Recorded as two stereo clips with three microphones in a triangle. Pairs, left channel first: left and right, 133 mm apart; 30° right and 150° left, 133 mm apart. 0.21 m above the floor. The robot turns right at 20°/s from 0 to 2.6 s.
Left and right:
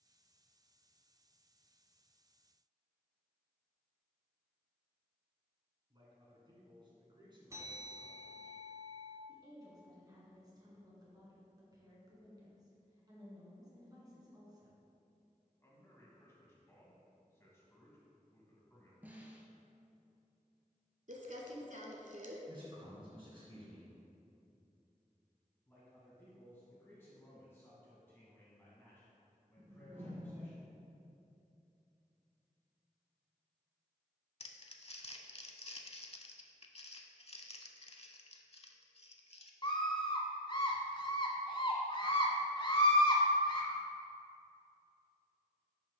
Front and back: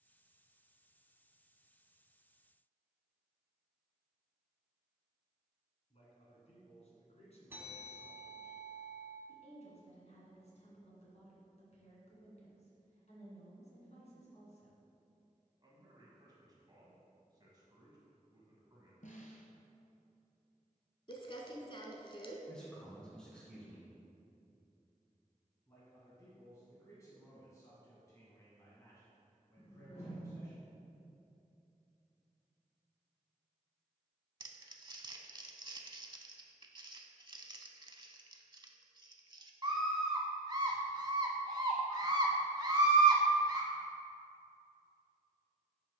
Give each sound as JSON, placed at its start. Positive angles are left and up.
{"t": 5.9, "sound": "a man speaking", "azimuth_deg": -40, "distance_m": 2.0}
{"t": 7.5, "sound": "a bell", "azimuth_deg": -145, "distance_m": 1.2}
{"t": 9.3, "sound": "a woman speaking", "azimuth_deg": -35, "distance_m": 2.0}
{"t": 15.6, "sound": "a man speaking", "azimuth_deg": 140, "distance_m": 1.4}
{"t": 19.0, "sound": "a snare drum", "azimuth_deg": -10, "distance_m": 1.0}
{"t": 21.1, "sound": "crumpling", "azimuth_deg": -80, "distance_m": 0.9}
{"t": 22.5, "sound": "a man speaking", "azimuth_deg": -110, "distance_m": 2.0}
{"t": 25.7, "sound": "a man speaking", "azimuth_deg": 25, "distance_m": 1.3}
{"t": 29.6, "sound": "a whoosh", "azimuth_deg": -65, "distance_m": 1.6}
{"t": 34.4, "sound": "crumpling", "azimuth_deg": 105, "distance_m": 0.5}
{"t": 39.6, "sound": "a scream", "azimuth_deg": 115, "distance_m": 1.4}